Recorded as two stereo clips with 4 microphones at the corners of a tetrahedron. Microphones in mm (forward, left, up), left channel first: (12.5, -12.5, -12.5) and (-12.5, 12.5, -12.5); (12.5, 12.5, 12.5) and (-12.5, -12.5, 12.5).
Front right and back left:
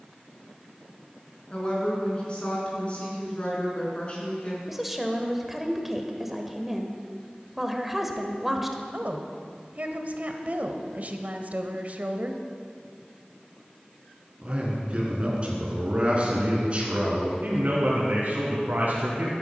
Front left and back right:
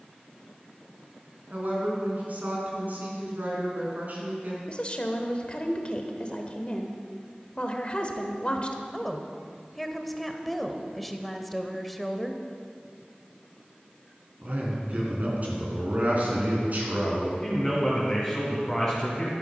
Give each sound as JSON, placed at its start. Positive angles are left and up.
{"t": 1.5, "sound": "a woman speaking", "azimuth_deg": -100, "distance_m": 4.0}
{"t": 4.7, "sound": "a woman speaking", "azimuth_deg": 55, "distance_m": 1.2}
{"t": 8.9, "sound": "a woman speaking", "azimuth_deg": 130, "distance_m": 1.1}
{"t": 14.4, "sound": "a man speaking", "azimuth_deg": -170, "distance_m": 3.5}
{"t": 17.4, "sound": "a man speaking", "azimuth_deg": 135, "distance_m": 2.5}